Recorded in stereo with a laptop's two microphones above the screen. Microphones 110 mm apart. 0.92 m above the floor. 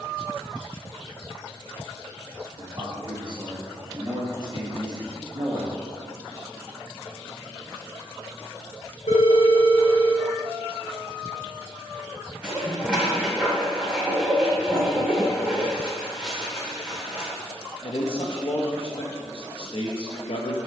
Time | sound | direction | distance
2.6 | a man speaking | 45° right (ahead or behind) | 2.0 m
9.1 | a phone ringing | 85° left | 1.5 m
12.4 | dishes clattering | 5° right (ahead or behind) | 2.5 m
17.8 | a man speaking | 55° left (ahead or behind) | 1.1 m